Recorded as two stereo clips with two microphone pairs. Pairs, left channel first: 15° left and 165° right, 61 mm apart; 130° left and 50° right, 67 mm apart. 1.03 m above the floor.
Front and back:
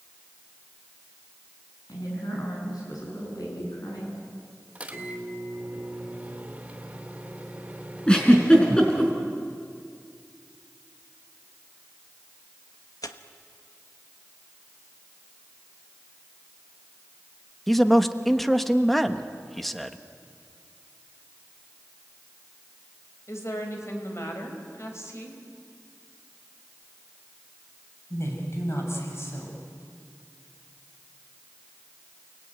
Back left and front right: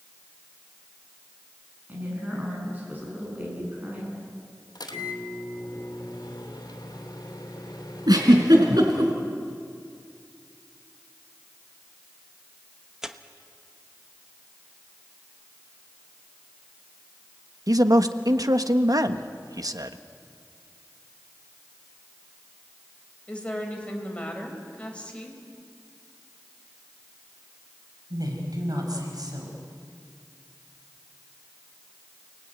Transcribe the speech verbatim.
And in her arms was a little baby crying. "He's a most interesting man," he said. "Is there anything the matter?" asked he. "Nay, do not say so.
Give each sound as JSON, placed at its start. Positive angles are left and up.
{"t": 1.9, "sound": "a woman speaking", "azimuth_deg": 15, "distance_m": 9.5}
{"t": 4.8, "sound": "a microwave", "azimuth_deg": 125, "distance_m": 2.5}
{"t": 8.1, "sound": "a giggle", "azimuth_deg": -60, "distance_m": 4.0}
{"t": 13.0, "sound": "tearing paper", "azimuth_deg": 30, "distance_m": 1.1}
{"t": 17.7, "sound": "a man speaking", "azimuth_deg": -75, "distance_m": 1.2}
{"t": 23.3, "sound": "a woman speaking", "azimuth_deg": 55, "distance_m": 4.5}
{"t": 28.1, "sound": "a woman speaking", "azimuth_deg": -30, "distance_m": 5.5}